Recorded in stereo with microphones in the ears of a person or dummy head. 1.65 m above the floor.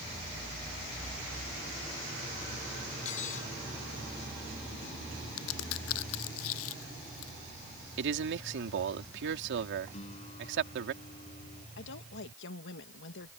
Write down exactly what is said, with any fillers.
It is a mixing bowl of pure silver, except the... I don't like young women when they're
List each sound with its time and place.
3.0 s cutlery clinking: 45° left (ahead or behind)
5.4 s a crack: 85° left
8.0 s a man speaking: 70° right (ahead or behind)
9.9 s a guitar: 35° left (ahead or behind)
11.8 s a woman speaking: 70° left (ahead or behind)